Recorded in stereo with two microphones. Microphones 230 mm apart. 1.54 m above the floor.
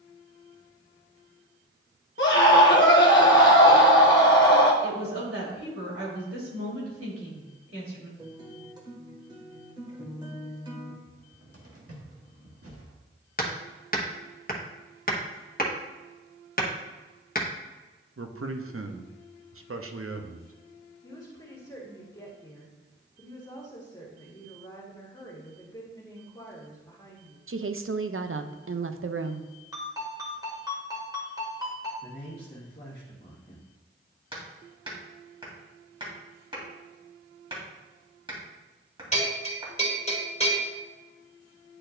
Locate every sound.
2.2 s a scream: 55° left (ahead or behind), 1.0 m
4.8 s a woman speaking: 85° right, 3 m
8.2 s a guitar: 20° right (ahead or behind), 1.3 m
11.1 s a cupboard door: 80° right, 1.5 m
13.4 s hammering: 40° left (ahead or behind), 1.2 m
18.2 s a man speaking: 70° right (ahead or behind), 0.7 m
21.0 s a woman speaking: 20° left (ahead or behind), 1.9 m
27.5 s a woman speaking: 65° right (ahead or behind), 0.6 m
29.7 s a ringtone: 15° right (ahead or behind), 2 m
32.0 s a man speaking: 30° left (ahead or behind), 1.7 m
34.3 s hammering: 20° right (ahead or behind), 2.5 m
39.1 s a bell: 30° left (ahead or behind), 2.5 m